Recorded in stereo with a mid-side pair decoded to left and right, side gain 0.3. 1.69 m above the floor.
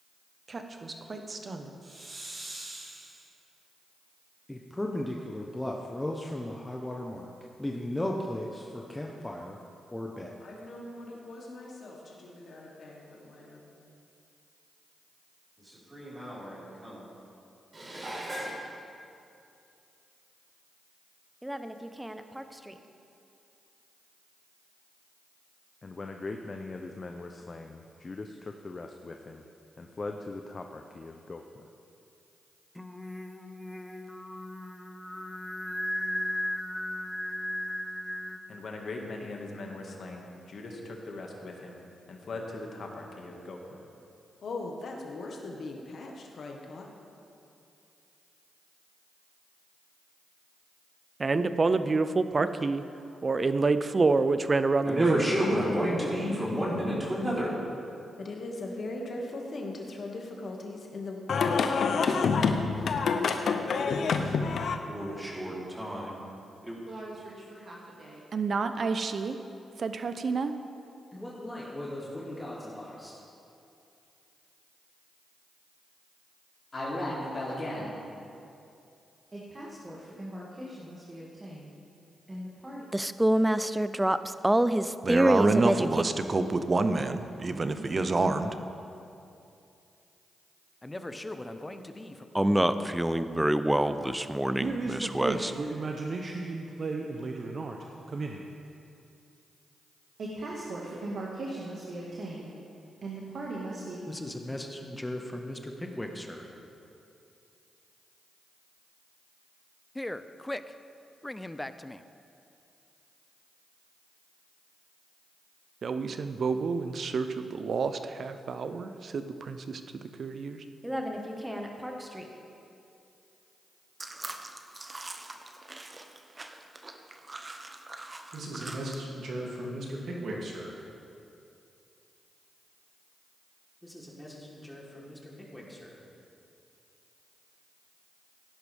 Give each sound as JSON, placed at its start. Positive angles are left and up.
{"t": 0.5, "sound": "a woman speaking", "azimuth_deg": -45, "distance_m": 1.2}
{"t": 1.8, "sound": "a hiss", "azimuth_deg": -50, "distance_m": 4.5}
{"t": 4.5, "sound": "a man speaking", "azimuth_deg": 15, "distance_m": 1.0}
{"t": 10.4, "sound": "a woman speaking", "azimuth_deg": 65, "distance_m": 3.0}
{"t": 15.6, "sound": "a man speaking", "azimuth_deg": -30, "distance_m": 5.0}
{"t": 17.7, "sound": "dishes clattering", "azimuth_deg": -40, "distance_m": 4.5}
{"t": 21.4, "sound": "a woman speaking", "azimuth_deg": -5, "distance_m": 1.0}
{"t": 25.8, "sound": "a man speaking", "azimuth_deg": 40, "distance_m": 0.7}
{"t": 32.8, "sound": "singing", "azimuth_deg": 10, "distance_m": 0.9}
{"t": 38.5, "sound": "a man speaking", "azimuth_deg": 60, "distance_m": 1.9}
{"t": 44.4, "sound": "a woman speaking", "azimuth_deg": 65, "distance_m": 1.5}
{"t": 51.2, "sound": "a man speaking", "azimuth_deg": -40, "distance_m": 0.6}
{"t": 54.9, "sound": "a man speaking", "azimuth_deg": -25, "distance_m": 4.0}
{"t": 58.2, "sound": "a woman speaking", "azimuth_deg": 60, "distance_m": 2.0}
{"t": 61.3, "sound": "singing", "azimuth_deg": 70, "distance_m": 0.7}
{"t": 64.9, "sound": "a man speaking", "azimuth_deg": -15, "distance_m": 3.5}
{"t": 66.8, "sound": "a woman speaking", "azimuth_deg": -55, "distance_m": 2.5}
{"t": 68.3, "sound": "a woman speaking", "azimuth_deg": -60, "distance_m": 0.8}
{"t": 71.1, "sound": "a man speaking", "azimuth_deg": 20, "distance_m": 2.5}
{"t": 76.7, "sound": "a man speaking", "azimuth_deg": 40, "distance_m": 3.0}
{"t": 79.3, "sound": "a woman speaking", "azimuth_deg": -25, "distance_m": 2.5}
{"t": 82.9, "sound": "a woman speaking", "azimuth_deg": -10, "distance_m": 0.5}
{"t": 85.0, "sound": "a man speaking", "azimuth_deg": -40, "distance_m": 0.8}
{"t": 90.8, "sound": "a man speaking", "azimuth_deg": 20, "distance_m": 0.9}
{"t": 92.3, "sound": "a man speaking", "azimuth_deg": -10, "distance_m": 0.6}
{"t": 94.6, "sound": "a man speaking", "azimuth_deg": -50, "distance_m": 0.9}
{"t": 100.2, "sound": "a woman speaking", "azimuth_deg": -65, "distance_m": 1.8}
{"t": 104.1, "sound": "a man speaking", "azimuth_deg": 15, "distance_m": 1.4}
{"t": 110.0, "sound": "a man speaking", "azimuth_deg": 15, "distance_m": 0.6}
{"t": 115.8, "sound": "a man speaking", "azimuth_deg": -60, "distance_m": 0.7}
{"t": 120.8, "sound": "a woman speaking", "azimuth_deg": -10, "distance_m": 1.6}
{"t": 124.0, "sound": "chewing", "azimuth_deg": -30, "distance_m": 1.0}
{"t": 128.3, "sound": "a man speaking", "azimuth_deg": -70, "distance_m": 3.0}
{"t": 133.8, "sound": "a man speaking", "azimuth_deg": 10, "distance_m": 3.5}